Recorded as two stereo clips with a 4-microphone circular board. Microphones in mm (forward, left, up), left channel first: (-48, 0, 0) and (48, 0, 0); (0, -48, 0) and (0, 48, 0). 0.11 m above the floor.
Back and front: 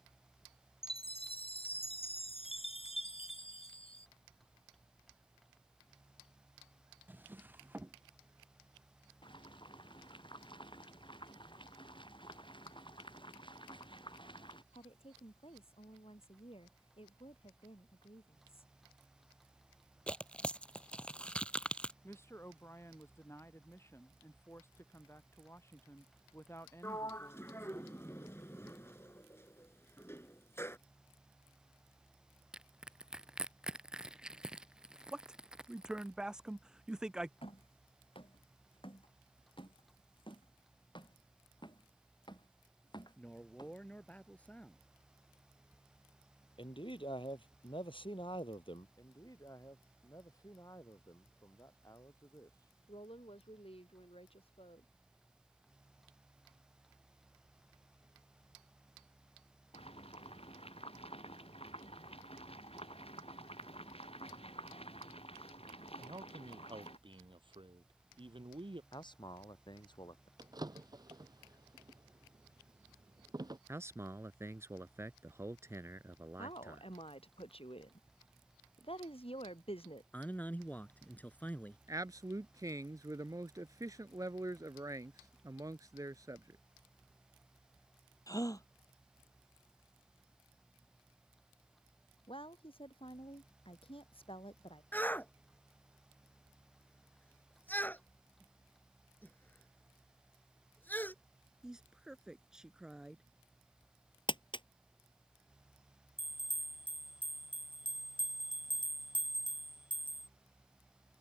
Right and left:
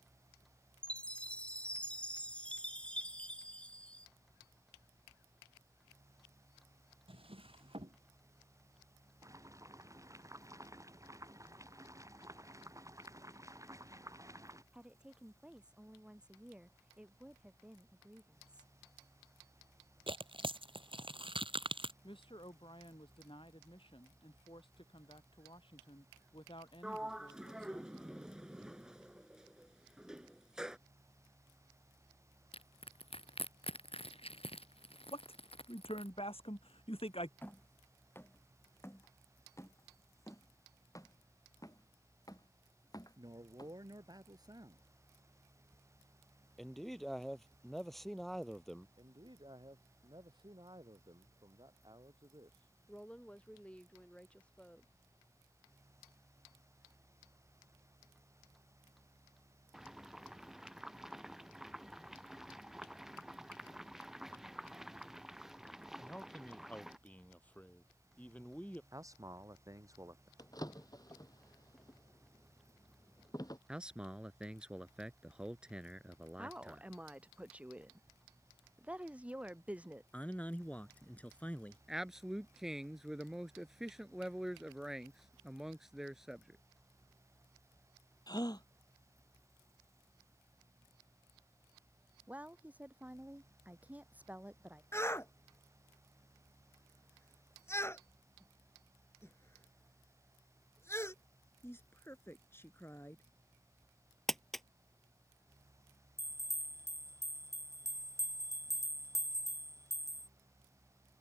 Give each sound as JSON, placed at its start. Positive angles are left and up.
{"t": 0.8, "sound": "a chime", "azimuth_deg": -170}
{"t": 7.1, "sound": "a drawer", "azimuth_deg": 70}
{"t": 9.2, "sound": "boiling", "azimuth_deg": 145}
{"t": 14.7, "sound": "a woman speaking", "azimuth_deg": 170}
{"t": 20.1, "sound": "tearing paper", "azimuth_deg": 100}
{"t": 22.0, "sound": "a woman speaking", "azimuth_deg": -115}
{"t": 26.8, "sound": "a sliding door", "azimuth_deg": 165}
{"t": 32.5, "sound": "crushing", "azimuth_deg": -85}
{"t": 35.1, "sound": "a man speaking", "azimuth_deg": -85}
{"t": 37.4, "sound": "footsteps", "azimuth_deg": -160}
{"t": 43.2, "sound": "a man speaking", "azimuth_deg": 110}
{"t": 46.6, "sound": "a man speaking", "azimuth_deg": 180}
{"t": 49.0, "sound": "a man speaking", "azimuth_deg": 130}
{"t": 52.9, "sound": "a woman speaking", "azimuth_deg": -170}
{"t": 59.7, "sound": "boiling", "azimuth_deg": 175}
{"t": 66.0, "sound": "a man speaking", "azimuth_deg": -15}
{"t": 68.9, "sound": "a man speaking", "azimuth_deg": 145}
{"t": 70.4, "sound": "a drawer", "azimuth_deg": -45}
{"t": 73.7, "sound": "a man speaking", "azimuth_deg": 20}
{"t": 76.4, "sound": "a woman speaking", "azimuth_deg": 165}
{"t": 80.1, "sound": "a man speaking", "azimuth_deg": -140}
{"t": 81.9, "sound": "a man speaking", "azimuth_deg": 10}
{"t": 88.3, "sound": "a gasp", "azimuth_deg": -130}
{"t": 92.3, "sound": "a woman speaking", "azimuth_deg": 165}
{"t": 94.9, "sound": "a shout", "azimuth_deg": -125}
{"t": 101.6, "sound": "a woman speaking", "azimuth_deg": -75}
{"t": 104.3, "sound": "crumpling", "azimuth_deg": 180}
{"t": 106.2, "sound": "a bell", "azimuth_deg": -150}